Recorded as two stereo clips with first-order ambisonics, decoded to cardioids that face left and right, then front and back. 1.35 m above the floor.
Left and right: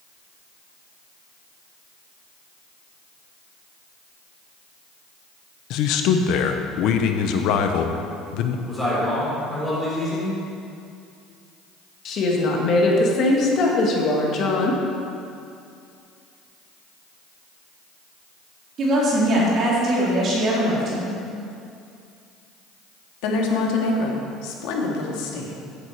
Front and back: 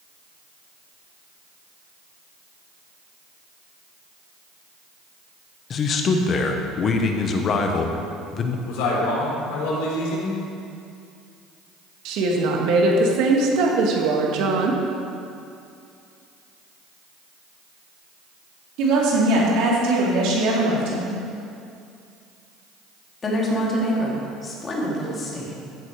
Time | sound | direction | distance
5.7 | a man speaking | 60° left | 1.1 m
8.7 | a man speaking | straight ahead | 4.5 m
12.1 | a woman speaking | 145° left | 2.0 m
18.8 | a woman speaking | 150° right | 3.5 m
23.2 | a woman speaking | 70° left | 2 m